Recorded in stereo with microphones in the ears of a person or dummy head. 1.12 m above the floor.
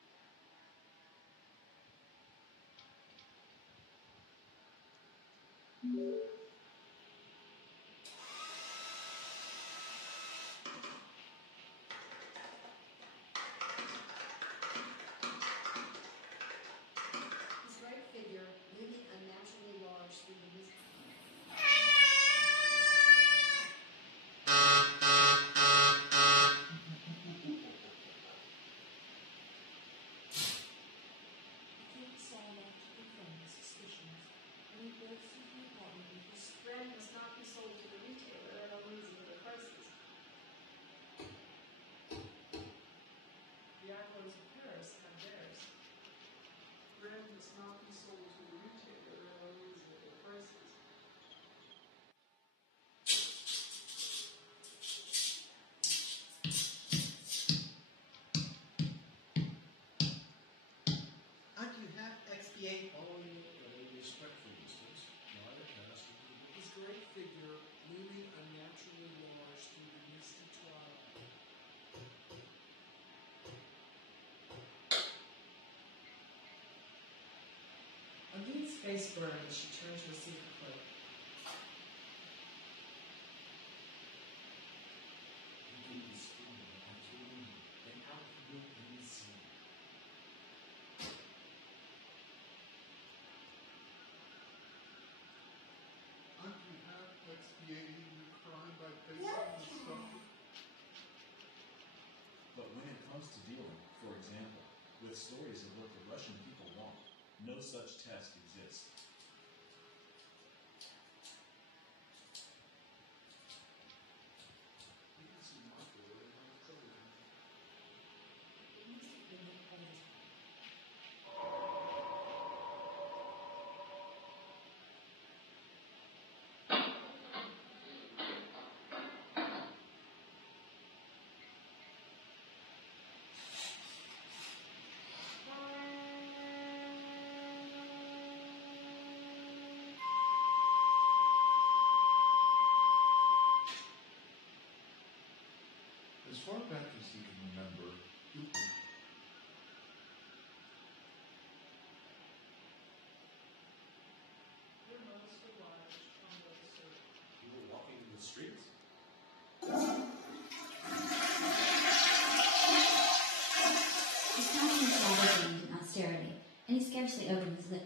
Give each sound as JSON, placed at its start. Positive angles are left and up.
{"t": 5.8, "sound": "an alarm", "side_deg": 20, "distance_m": 0.5}
{"t": 8.1, "sound": "a hair dryer", "side_deg": 15, "distance_m": 0.7}
{"t": 10.7, "sound": "typing on a keyboard", "side_deg": -30, "distance_m": 0.6}
{"t": 17.6, "sound": "a woman speaking", "side_deg": 35, "distance_m": 1.1}
{"t": 20.8, "sound": "a cat meowing", "side_deg": 15, "distance_m": 0.6}
{"t": 24.5, "sound": "an alarm", "side_deg": -30, "distance_m": 0.6}
{"t": 26.7, "sound": "laughter", "side_deg": 65, "distance_m": 1.2}
{"t": 30.3, "sound": "tearing paper", "side_deg": 30, "distance_m": 0.5}
{"t": 31.8, "sound": "a woman speaking", "side_deg": -15, "distance_m": 0.5}
{"t": 36.6, "sound": "a woman speaking", "side_deg": 45, "distance_m": 1.1}
{"t": 41.2, "sound": "a thud", "side_deg": 55, "distance_m": 0.9}
{"t": 43.8, "sound": "a woman speaking", "side_deg": 45, "distance_m": 0.6}
{"t": 47.0, "sound": "a woman speaking", "side_deg": 55, "distance_m": 1.1}
{"t": 53.1, "sound": "writing", "side_deg": 40, "distance_m": 0.6}
{"t": 56.4, "sound": "tapping", "side_deg": 45, "distance_m": 0.5}
{"t": 61.6, "sound": "a man speaking", "side_deg": 20, "distance_m": 0.5}
{"t": 62.9, "sound": "a man speaking", "side_deg": 55, "distance_m": 1.3}
{"t": 66.5, "sound": "a woman speaking", "side_deg": 55, "distance_m": 0.7}
{"t": 71.2, "sound": "a thud", "side_deg": -20, "distance_m": 1.0}
{"t": 74.9, "sound": "a clap", "side_deg": -20, "distance_m": 1.2}
{"t": 78.3, "sound": "a woman speaking", "side_deg": -30, "distance_m": 0.6}
{"t": 81.4, "sound": "a splash", "side_deg": 30, "distance_m": 0.9}
{"t": 85.7, "sound": "a man speaking", "side_deg": 35, "distance_m": 1.0}
{"t": 91.0, "sound": "a pop", "side_deg": 30, "distance_m": 0.6}
{"t": 96.4, "sound": "a man speaking", "side_deg": 15, "distance_m": 0.6}
{"t": 99.2, "sound": "a child speaking", "side_deg": -55, "distance_m": 1.0}
{"t": 102.5, "sound": "a man speaking", "side_deg": 60, "distance_m": 1.3}
{"t": 109.0, "sound": "scissors", "side_deg": 50, "distance_m": 1.2}
{"t": 115.2, "sound": "a man speaking", "side_deg": -10, "distance_m": 0.9}
{"t": 118.7, "sound": "a woman speaking", "side_deg": -65, "distance_m": 0.6}
{"t": 121.2, "sound": "a whoosh", "side_deg": -65, "distance_m": 0.7}
{"t": 126.7, "sound": "a door slam", "side_deg": -10, "distance_m": 0.8}
{"t": 133.3, "sound": "a squeak", "side_deg": 30, "distance_m": 1.0}
{"t": 135.4, "sound": "a trumpet", "side_deg": -35, "distance_m": 0.5}
{"t": 140.0, "sound": "a flute", "side_deg": -65, "distance_m": 0.7}
{"t": 143.7, "sound": "a gunshot", "side_deg": -20, "distance_m": 1.2}
{"t": 146.2, "sound": "a man speaking", "side_deg": 5, "distance_m": 0.7}
{"t": 148.5, "sound": "a guitar", "side_deg": -10, "distance_m": 0.9}
{"t": 154.8, "sound": "a woman speaking", "side_deg": -30, "distance_m": 0.7}
{"t": 157.4, "sound": "a man speaking", "side_deg": -60, "distance_m": 0.6}
{"t": 159.6, "sound": "a toilet flushing", "side_deg": 55, "distance_m": 0.9}
{"t": 164.4, "sound": "a woman speaking", "side_deg": -5, "distance_m": 0.5}